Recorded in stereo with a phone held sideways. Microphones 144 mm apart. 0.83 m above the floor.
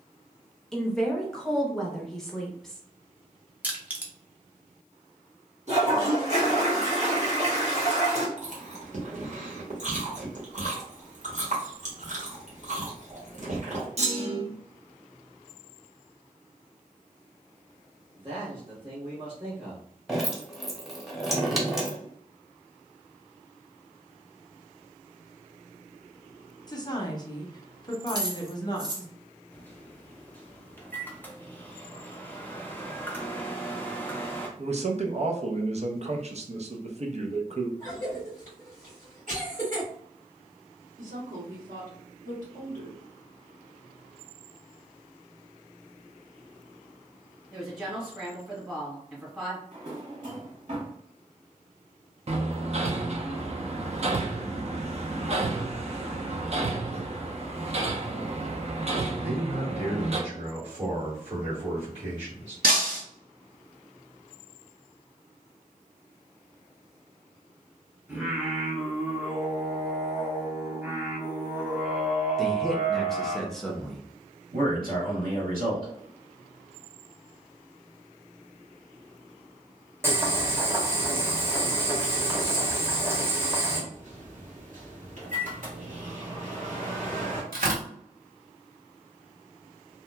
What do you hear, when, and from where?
0.7 s a woman speaking: 5° left (ahead or behind), 0.8 m
3.6 s crushing: 10° right (ahead or behind), 0.6 m
5.7 s a toilet flushing: 55° right (ahead or behind), 1.2 m
8.4 s chewing: 55° right (ahead or behind), 1.0 m
14.0 s a clunk: 45° right (ahead or behind), 1.1 m
18.1 s a man speaking: 30° right (ahead or behind), 1.3 m
20.1 s dripping: centre (ahead or behind), 1.0 m
26.7 s a woman speaking: 30° left (ahead or behind), 0.6 m
28.1 s keys jangling: 30° right (ahead or behind), 0.6 m
29.5 s a microwave: 15° left (ahead or behind), 0.5 m
34.6 s a man speaking: 50° right (ahead or behind), 0.5 m
37.8 s a cough: 60° right (ahead or behind), 1.6 m
41.0 s a woman speaking: 60° right (ahead or behind), 1.7 m
47.5 s a woman speaking: 15° right (ahead or behind), 1.3 m
49.7 s a drawer: 55° right (ahead or behind), 1.2 m
52.3 s hammering: 45° right (ahead or behind), 0.5 m
59.2 s a man speaking: 50° right (ahead or behind), 1.4 m
62.6 s breaking glass: 80° right, 2.0 m
68.1 s singing: 15° right (ahead or behind), 1.0 m
72.4 s a man speaking: 5° left (ahead or behind), 0.6 m
74.5 s a man speaking: 75° right (ahead or behind), 1.9 m
80.0 s boiling: 15° right (ahead or behind), 0.8 m
83.9 s a microwave: 60° right (ahead or behind), 1.2 m
87.5 s tearing paper: 80° right, 1.7 m